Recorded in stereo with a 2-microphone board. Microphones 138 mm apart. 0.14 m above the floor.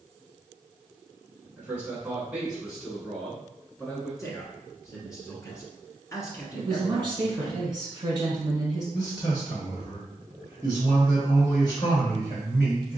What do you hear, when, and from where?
1.6 s a man speaking: 15° right (ahead or behind), 1.3 m; by 4.1 s 15° left (ahead or behind), 1.5 m
4.2 s a man speaking: 25° left (ahead or behind), 1.2 m
6.5 s a woman speaking: 35° right (ahead or behind), 1.4 m
8.9 s a man speaking: 35° left (ahead or behind), 1.5 m